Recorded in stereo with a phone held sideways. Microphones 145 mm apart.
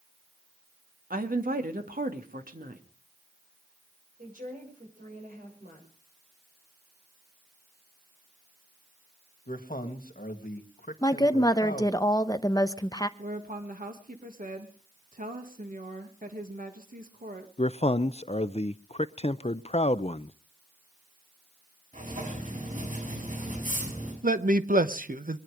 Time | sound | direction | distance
1.1 | a woman speaking | 85° right | 2.0 m
4.2 | a woman speaking | 70° right (ahead or behind) | 7 m
9.5 | a man speaking | 80° left | 2 m
11.0 | a woman speaking | 25° left (ahead or behind) | 1.0 m
13.2 | a woman speaking | 75° right (ahead or behind) | 1.9 m
17.6 | a man speaking | 45° left (ahead or behind) | 0.5 m
21.9 | writing | 65° right (ahead or behind) | 9 m
24.2 | a man speaking | 70° right (ahead or behind) | 1.0 m